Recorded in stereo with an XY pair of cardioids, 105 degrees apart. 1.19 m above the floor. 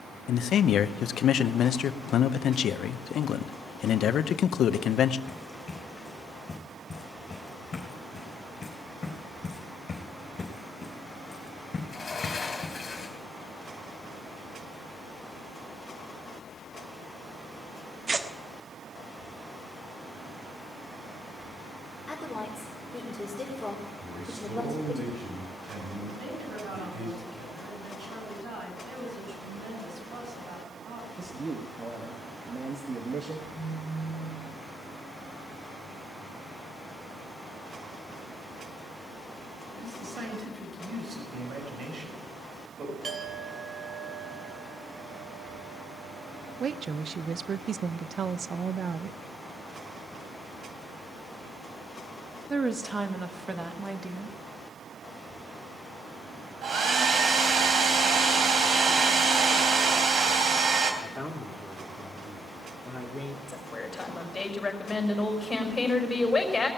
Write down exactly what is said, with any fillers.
In the same year, he was commissioned Minister Plenipotentiary to England and endeavored to conclude a convention. Add the whites, beaten to a stiff froth, which is a lot of pudding. You, however, demands the admission. It's the scientific use of the imagination. Wait, Joey, she whispered. He's going to tell us all about it. There is time enough for that, my dear. That's a rare time of day to recommend an old campaigner to be awake at.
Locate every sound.
0.3 s a man speaking: 65° left, 0.8 m
5.3 s running footsteps: 30° left, 4 m
11.9 s a sliding door: 35° left, 3.5 m
18.1 s tearing paper: 30° right, 1.3 m
22.1 s a woman speaking: 10° left, 4 m
24.0 s a man speaking: 65° right, 6.5 m
26.1 s a woman speaking: 55° right, 8 m
31.2 s a man speaking: 35° right, 1.4 m
33.5 s a phone buzzing: 50° right, 8.5 m
39.8 s a man speaking: 40° right, 5.5 m
43.0 s a clink: 50° right, 3.5 m
46.6 s a woman speaking: 45° right, 0.6 m
52.5 s a woman speaking: 25° right, 1.3 m
56.6 s a hair dryer: 60° right, 3 m
61.0 s a man speaking: 5° right, 2.5 m
63.5 s a woman speaking: 20° left, 5.5 m